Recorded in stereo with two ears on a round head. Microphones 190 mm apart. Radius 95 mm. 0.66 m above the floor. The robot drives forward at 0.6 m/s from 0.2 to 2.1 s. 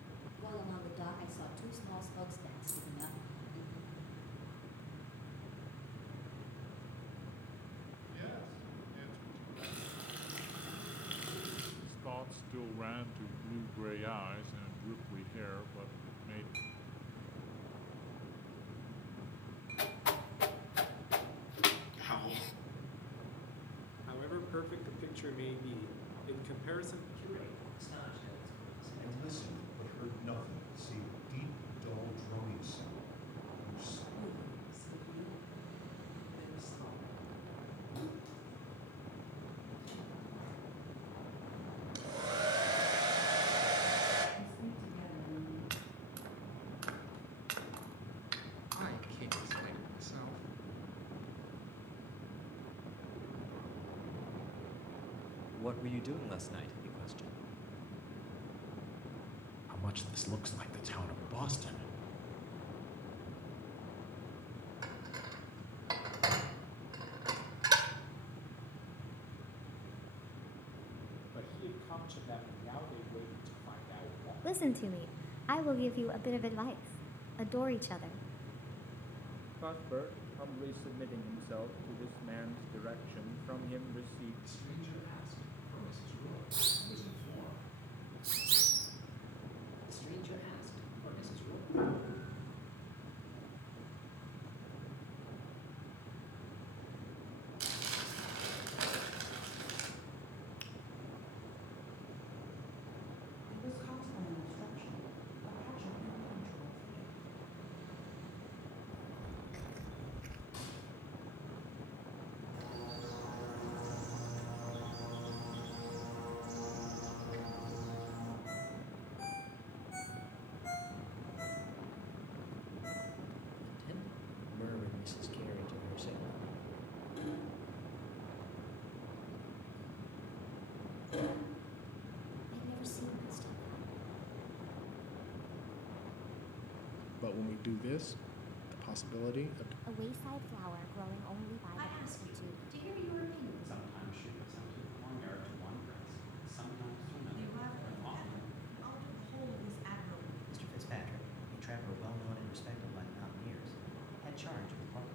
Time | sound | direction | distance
0.4 | a woman speaking | 35° left (ahead or behind) | 2.5 m
2.7 | a dropped coin | centre (ahead or behind) | 2.5 m
8.1 | a man speaking | 65° right (ahead or behind) | 3.5 m
9.6 | a running tap | 5° right (ahead or behind) | 2.5 m
11.8 | a man speaking | 5° right (ahead or behind) | 0.6 m
16.5 | a clink | 30° right (ahead or behind) | 3.5 m
19.8 | a whoosh | 55° left (ahead or behind) | 0.9 m
24.1 | a man speaking | 60° left (ahead or behind) | 1.7 m
27.2 | a man speaking | 40° left (ahead or behind) | 6 m
29.0 | a man speaking | 50° left (ahead or behind) | 3 m
34.1 | a woman speaking | 60° left (ahead or behind) | 7 m
38.0 | a splash | 25° left (ahead or behind) | 5.5 m
42.0 | a hair dryer | 20° right (ahead or behind) | 3 m
44.4 | a woman speaking | 55° left (ahead or behind) | 8 m
45.7 | chopping | 75° right (ahead or behind) | 1.8 m
48.8 | a man speaking | 60° right (ahead or behind) | 1.7 m
55.5 | a man speaking | centre (ahead or behind) | 1.0 m
59.7 | a man speaking | 5° left (ahead or behind) | 1.5 m
64.8 | dishes clattering | 20° right (ahead or behind) | 1.8 m
71.3 | a man speaking | 25° left (ahead or behind) | 1.9 m
74.4 | a woman speaking | 10° left (ahead or behind) | 0.8 m
79.6 | a man speaking | 10° right (ahead or behind) | 0.8 m
84.4 | a man speaking | 30° left (ahead or behind) | 6.5 m
86.5 | a siren | 20° right (ahead or behind) | 3 m
89.9 | a man speaking | 35° left (ahead or behind) | 2.5 m
91.7 | a piano | 85° left | 7 m
97.6 | crumpling | 70° right (ahead or behind) | 3.5 m
100.6 | a finger snap | 10° left (ahead or behind) | 1.4 m
103.5 | a woman speaking | 10° left (ahead or behind) | 4 m
108.9 | footsteps | 35° left (ahead or behind) | 0.8 m
110.5 | a gunshot | 85° left | 7.5 m
112.5 | a bird | 55° right (ahead or behind) | 6.5 m
118.5 | a ringtone | 15° left (ahead or behind) | 6 m
123.6 | a man speaking | 40° left (ahead or behind) | 2 m
127.2 | hammering | 30° left (ahead or behind) | 1.8 m
132.5 | a woman speaking | 65° left (ahead or behind) | 3 m
137.2 | a man speaking | 35° left (ahead or behind) | 0.7 m
139.9 | a woman speaking | 15° right (ahead or behind) | 0.6 m
141.8 | a woman speaking | 80° right | 5.5 m
143.6 | a man speaking | 5° right (ahead or behind) | 4 m
147.3 | a woman speaking | 60° right (ahead or behind) | 5 m
150.5 | a man speaking | centre (ahead or behind) | 4 m